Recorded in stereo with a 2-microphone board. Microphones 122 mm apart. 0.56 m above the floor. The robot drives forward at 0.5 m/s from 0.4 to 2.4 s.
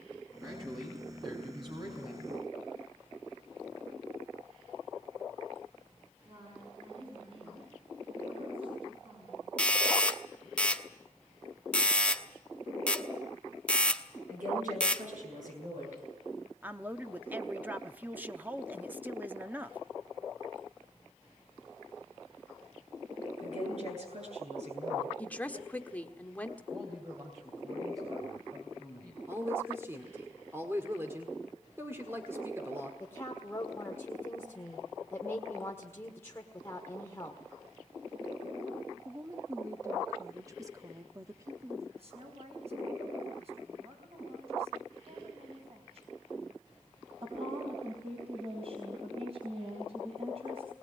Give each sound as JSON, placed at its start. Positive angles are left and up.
{"t": 0.4, "sound": "a man speaking", "side_deg": -35, "distance_m": 5.5}
{"t": 6.2, "sound": "a woman speaking", "side_deg": -45, "distance_m": 6.0}
{"t": 9.6, "sound": "a doorbell", "side_deg": 10, "distance_m": 1.1}
{"t": 14.3, "sound": "a woman speaking", "side_deg": -80, "distance_m": 9.5}
{"t": 16.6, "sound": "a man speaking", "side_deg": -15, "distance_m": 0.7}
{"t": 23.4, "sound": "a woman speaking", "side_deg": -55, "distance_m": 9.5}
{"t": 25.2, "sound": "a woman speaking", "side_deg": 10, "distance_m": 1.3}
{"t": 26.7, "sound": "a man speaking", "side_deg": -25, "distance_m": 3.5}
{"t": 29.3, "sound": "a man speaking", "side_deg": -20, "distance_m": 1.6}
{"t": 33.0, "sound": "a woman speaking", "side_deg": 20, "distance_m": 1.4}
{"t": 39.0, "sound": "a woman speaking", "side_deg": -25, "distance_m": 0.6}
{"t": 42.0, "sound": "a woman speaking", "side_deg": -50, "distance_m": 4.0}
{"t": 47.2, "sound": "a woman speaking", "side_deg": -50, "distance_m": 3.5}